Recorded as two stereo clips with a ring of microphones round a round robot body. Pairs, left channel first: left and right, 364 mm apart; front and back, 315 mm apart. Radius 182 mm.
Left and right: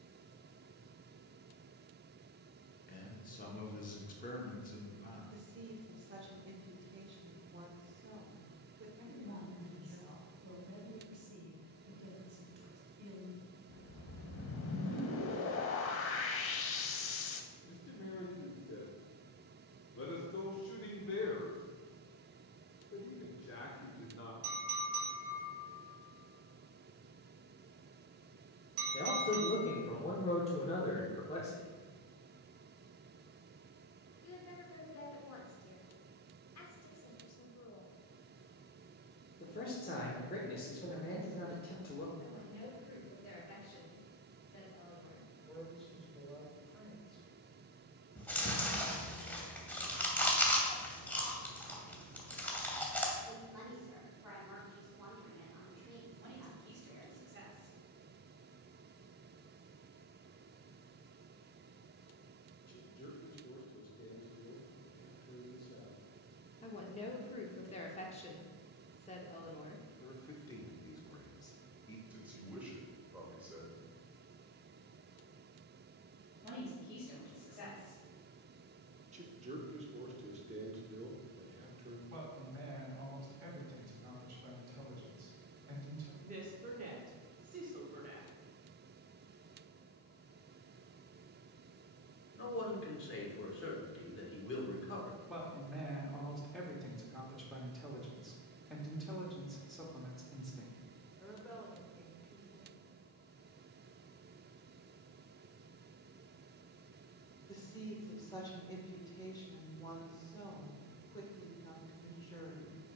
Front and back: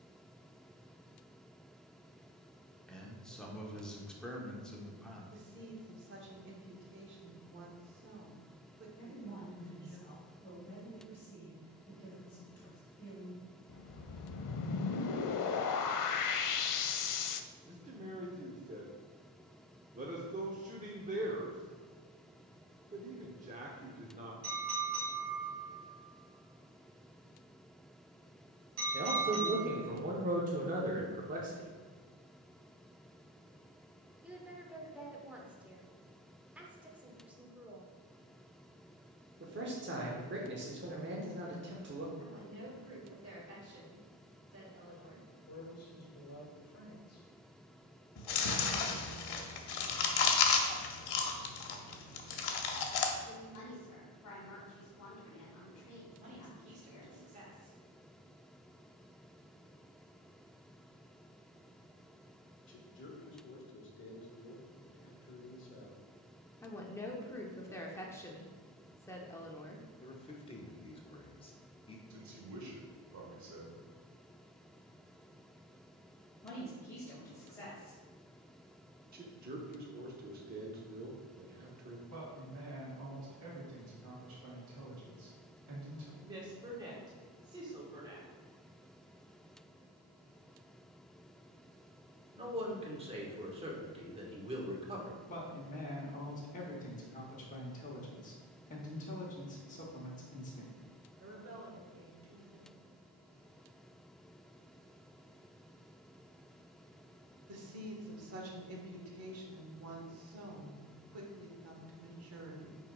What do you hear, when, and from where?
2.9 s a man speaking: 85° left, 0.9 m
5.3 s a woman speaking: 140° right, 1.1 m
9.0 s a man speaking: 75° right, 1.5 m
13.7 s a whoosh: 30° left, 0.5 m
17.6 s a man speaking: 125° left, 0.9 m
24.4 s a clink: 135° right, 2.5 m
28.9 s a man speaking: 145° left, 0.8 m
34.2 s a woman speaking: 95° left, 1.2 m
39.4 s a man speaking: 145° left, 1.0 m
42.2 s a woman speaking: 145° left, 1.8 m
45.5 s a man speaking: straight ahead, 1.3 m
48.2 s chewing: 5° left, 0.8 m
53.2 s a woman speaking: straight ahead, 1.4 m
56.2 s a woman speaking: 130° right, 1.3 m
62.7 s a man speaking: 30° left, 1.3 m
66.6 s a woman speaking: 65° left, 0.8 m
70.0 s a man speaking: 30° left, 0.8 m
72.1 s a man speaking: 175° right, 1.6 m
76.4 s a woman speaking: 80° left, 2 m
79.1 s a man speaking: 145° right, 0.9 m
82.1 s a man speaking: 135° right, 3 m
86.2 s a woman speaking: 120° right, 1.2 m
92.4 s a man speaking: 120° left, 1.4 m
95.3 s a man speaking: straight ahead, 0.9 m
101.2 s a woman speaking: 175° left, 1.4 m
107.5 s a woman speaking: 165° left, 1.3 m